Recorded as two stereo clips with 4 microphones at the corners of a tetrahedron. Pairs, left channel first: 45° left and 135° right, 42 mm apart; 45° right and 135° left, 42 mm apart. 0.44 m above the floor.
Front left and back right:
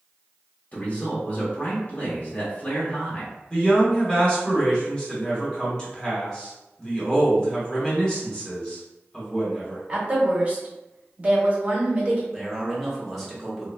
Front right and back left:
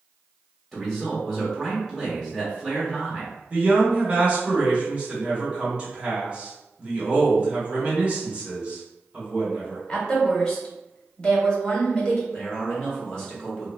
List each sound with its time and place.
0.7 s a man speaking: 35° left, 0.8 m
3.5 s a man speaking: 105° left, 1.2 m
9.9 s a woman speaking: 95° right, 1.1 m
12.3 s a man speaking: 45° right, 0.9 m